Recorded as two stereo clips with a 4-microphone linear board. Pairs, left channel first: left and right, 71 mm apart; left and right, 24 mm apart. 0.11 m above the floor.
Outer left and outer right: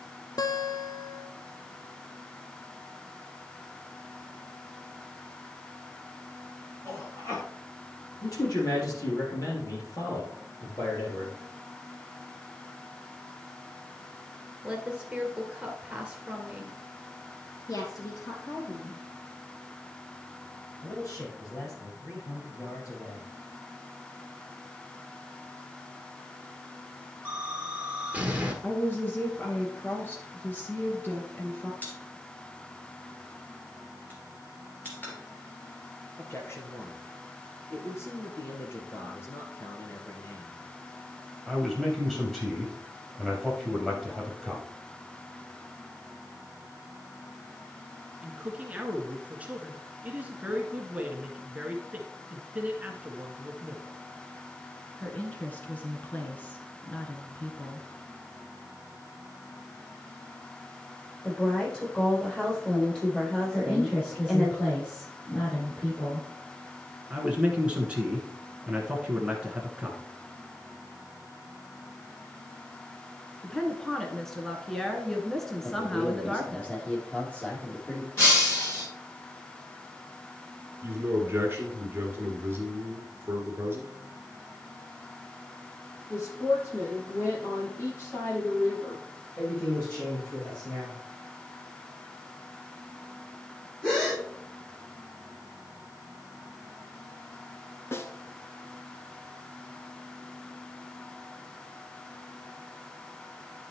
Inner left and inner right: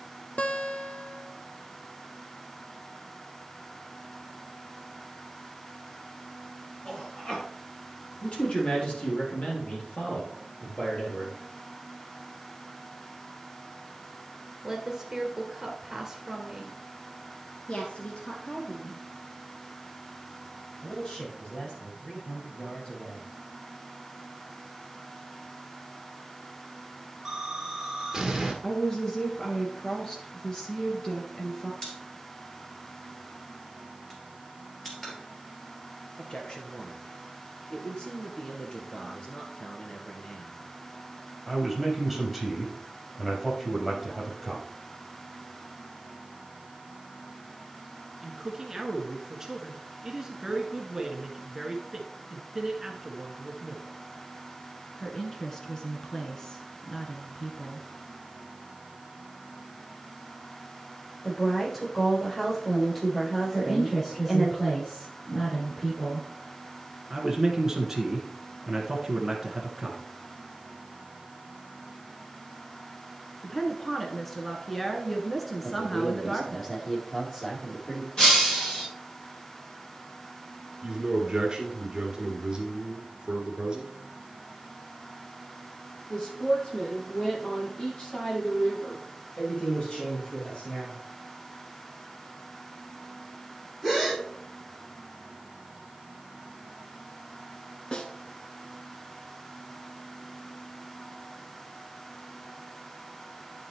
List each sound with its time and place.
0.4 s a guitar: 60° left (ahead or behind), 0.6 m
6.8 s a man speaking: 45° left (ahead or behind), 3.5 m
8.2 s a man speaking: 50° left (ahead or behind), 4 m
14.6 s a woman speaking: 15° right (ahead or behind), 1.9 m
17.7 s a woman speaking: 50° left (ahead or behind), 2.5 m
20.8 s a man speaking: 50° left (ahead or behind), 5 m
27.2 s an explosion: 20° right (ahead or behind), 1.5 m
28.6 s a woman speaking: 25° left (ahead or behind), 2.5 m
31.8 s a pop: 20° left (ahead or behind), 2.5 m
36.2 s a man speaking: 40° left (ahead or behind), 2 m
41.5 s a man speaking: 5° left (ahead or behind), 3.5 m
48.2 s a man speaking: 20° right (ahead or behind), 1.3 m
55.0 s a woman speaking: 20° left (ahead or behind), 1.5 m
61.2 s a woman speaking: 10° left (ahead or behind), 4 m
63.5 s a woman speaking: 20° left (ahead or behind), 4.5 m
67.1 s a man speaking: 15° right (ahead or behind), 1.2 m
73.4 s a woman speaking: 5° left (ahead or behind), 1.1 m
75.6 s a man speaking: 15° left (ahead or behind), 3.5 m
78.2 s breaking glass: 35° left (ahead or behind), 5 m
80.8 s a man speaking: 35° right (ahead or behind), 2.0 m
86.1 s a woman speaking: 40° left (ahead or behind), 4.5 m
89.4 s a man speaking: 30° left (ahead or behind), 4 m
93.8 s a gasp: 10° left (ahead or behind), 4.5 m
97.9 s a snare drum: 35° left (ahead or behind), 0.8 m